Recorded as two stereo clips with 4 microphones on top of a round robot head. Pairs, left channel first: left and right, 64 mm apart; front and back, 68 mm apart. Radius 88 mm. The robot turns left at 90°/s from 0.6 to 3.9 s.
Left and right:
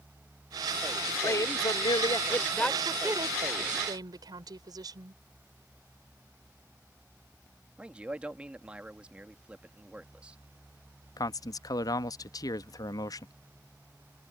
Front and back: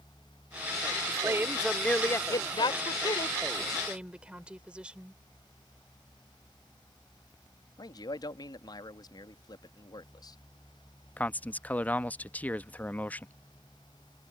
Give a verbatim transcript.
Flames are merely a hit. That's what did it, exclaimed the county physician. Mind you, I don't mean that Myra was merely flippant and wordless. Constance colored almost to tears with her emotion.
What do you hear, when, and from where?
1.1 s a man speaking: 145° left; by 2.4 s 25° left
2.5 s a woman speaking: 20° left; by 5.2 s 100° right
7.8 s a man speaking: 15° right
11.2 s a man speaking: 70° left